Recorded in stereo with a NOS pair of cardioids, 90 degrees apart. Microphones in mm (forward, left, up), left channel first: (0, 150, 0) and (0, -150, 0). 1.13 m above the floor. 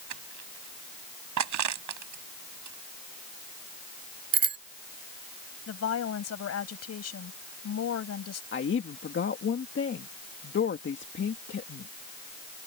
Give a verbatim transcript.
The violence of her agitation, more than dis- I even forgot one thing. Dorothy's pink kitten.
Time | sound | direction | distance
0.1 | crushing | 65° right | ?
4.3 | a bicycle bell | 45° right | ?
5.7 | a woman speaking | 50° left | ?
8.5 | a woman speaking | 40° left | ?